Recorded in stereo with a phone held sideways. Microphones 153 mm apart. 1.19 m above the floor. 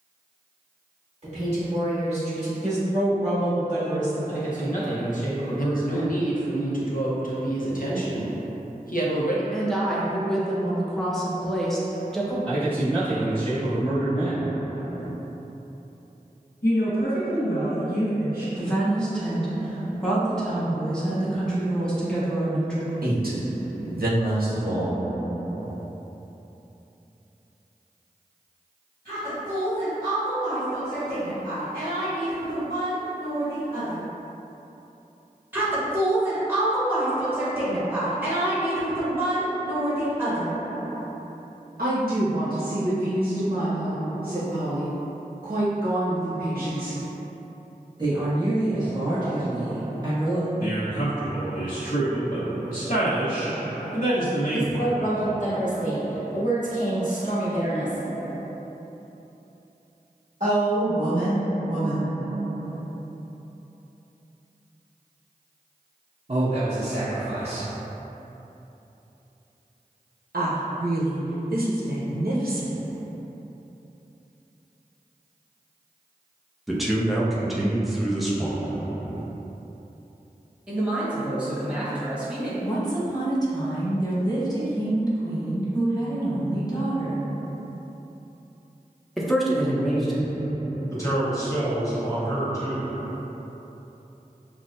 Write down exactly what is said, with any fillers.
His throat rumbled aggressively. I could say nothing in the shape of a There was no verdict. need for me to draw to me his attention. He had already And I, who with him on the cross and placed, Jacob. I could see nothing in the shape of a murdered man. You know perfectly well that you fish. The van is tent, brought the town boys and the country girls together on a trip. Eight. Then last of all. Have the fools and all the wise folks are dignified, and I neither the one nor the other. Have the fools and all the wise folks are dignified, and I neither the one nor the other. I do want to see the Venus de Milo, said Polly, quite gone with impatience. They are nearly as large as me, Amarilla. They are comfortable, it is true, but stylish, and that is the main His throat rumbled thunderously. The words came with stormy bitterness. Oh, woman, woman. Oh, that was a sacrifice. Ah, really, this is magnificent. The two now continued through the swamp. In the minds of those who come after us, we may. Once upon a time, there lived a king and queen who had an only daughter. At first, it had enraged him. The terrible spell was upon her, too.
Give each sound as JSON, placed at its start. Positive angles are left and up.
{"t": 1.2, "sound": "a woman speaking", "side_deg": -50, "distance_m": 1.8}
{"t": 2.6, "sound": "a woman speaking", "side_deg": -50, "distance_m": 1.7}
{"t": 4.3, "sound": "a man speaking", "side_deg": 55, "distance_m": 1.2}
{"t": 5.6, "sound": "a woman speaking", "side_deg": 65, "distance_m": 0.7}
{"t": 9.5, "sound": "a woman speaking", "side_deg": 0, "distance_m": 0.7}
{"t": 12.4, "sound": "a man speaking", "side_deg": -35, "distance_m": 1.3}
{"t": 16.6, "sound": "a woman speaking", "side_deg": 85, "distance_m": 1.6}
{"t": 18.6, "sound": "a woman speaking", "side_deg": 5, "distance_m": 1.3}
{"t": 23.0, "sound": "a man speaking", "side_deg": -75, "distance_m": 1.2}
{"t": 29.1, "sound": "a woman speaking", "side_deg": -65, "distance_m": 1.5}
{"t": 35.5, "sound": "a woman speaking", "side_deg": -15, "distance_m": 1.3}
{"t": 41.8, "sound": "a woman speaking", "side_deg": -80, "distance_m": 1.0}
{"t": 48.0, "sound": "a woman speaking", "side_deg": -25, "distance_m": 1.0}
{"t": 50.6, "sound": "a man speaking", "side_deg": 70, "distance_m": 1.1}
{"t": 54.5, "sound": "a woman speaking", "side_deg": 55, "distance_m": 1.1}
{"t": 60.4, "sound": "a woman speaking", "side_deg": -50, "distance_m": 1.6}
{"t": 66.3, "sound": "a man speaking", "side_deg": -40, "distance_m": 0.7}
{"t": 70.3, "sound": "a woman speaking", "side_deg": -75, "distance_m": 0.8}
{"t": 76.7, "sound": "a man speaking", "side_deg": 0, "distance_m": 0.6}
{"t": 80.7, "sound": "a man speaking", "side_deg": -5, "distance_m": 1.3}
{"t": 82.6, "sound": "a woman speaking", "side_deg": 25, "distance_m": 1.0}
{"t": 89.2, "sound": "a man speaking", "side_deg": 0, "distance_m": 0.7}
{"t": 90.9, "sound": "a man speaking", "side_deg": 20, "distance_m": 1.2}